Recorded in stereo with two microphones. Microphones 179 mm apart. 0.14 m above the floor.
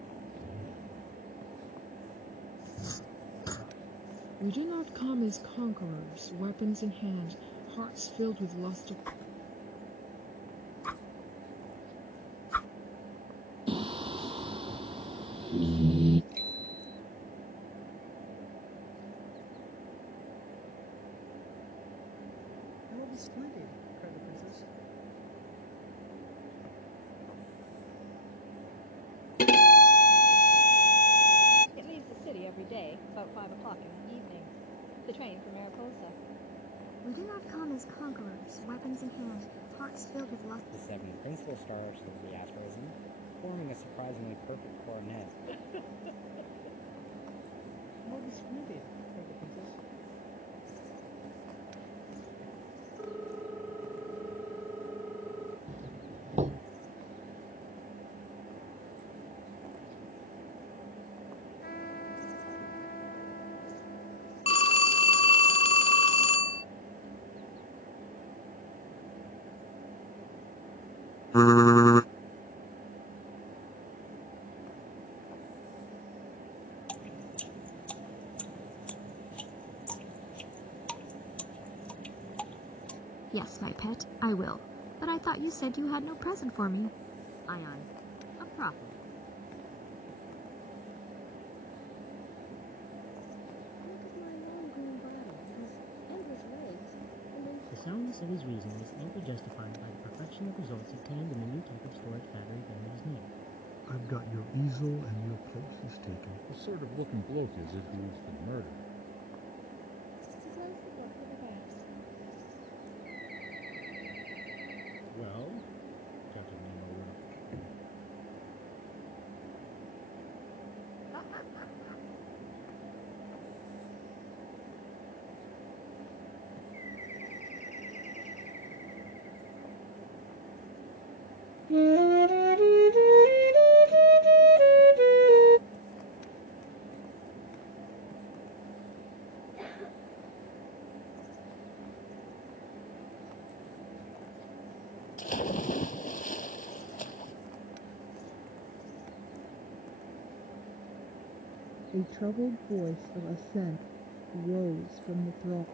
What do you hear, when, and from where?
0.2 s a whoosh: 45° right (ahead or behind)
2.6 s a cupboard door: 20° left (ahead or behind)
4.4 s a woman speaking: 35° right (ahead or behind)
9.1 s a whoosh: 10° left (ahead or behind)
13.7 s singing: 30° right (ahead or behind)
16.3 s a bicycle bell: 55° right (ahead or behind)
22.9 s a man speaking: 75° right (ahead or behind)
29.4 s a violin: 55° left (ahead or behind)
31.8 s a woman speaking: 35° left (ahead or behind)
37.0 s a woman speaking: 15° left (ahead or behind)
40.7 s a man speaking: 45° left (ahead or behind)
45.5 s a giggle: 45° left (ahead or behind)
48.0 s a man speaking: 5° left (ahead or behind)
53.0 s a ringtone: 10° right (ahead or behind)
55.7 s a doorbell: 40° right (ahead or behind)
61.6 s a trumpet: 60° left (ahead or behind)
64.5 s a phone ringing: 35° left (ahead or behind)
71.3 s typing on a keyboard: 20° left (ahead or behind)
76.9 s dripping: 5° left (ahead or behind)
83.3 s a woman speaking: 20° left (ahead or behind)
87.5 s a man speaking: 20° left (ahead or behind)
93.9 s a woman speaking: 75° left (ahead or behind)
97.7 s a man speaking: 30° left (ahead or behind)
103.9 s a man speaking: 20° left (ahead or behind)
106.5 s a man speaking: 75° right (ahead or behind)
110.5 s a woman speaking: 50° right (ahead or behind)
113.0 s a bird: 65° right (ahead or behind)
115.1 s a man speaking: 40° left (ahead or behind)
117.2 s a squeak: 60° right (ahead or behind)
121.1 s laughter: 25° left (ahead or behind)
126.7 s a bird: 40° left (ahead or behind)
131.7 s a flute: 75° right (ahead or behind)
139.6 s a cough: 5° right (ahead or behind)
145.2 s a splash: 50° left (ahead or behind)
151.9 s a woman speaking: 25° right (ahead or behind)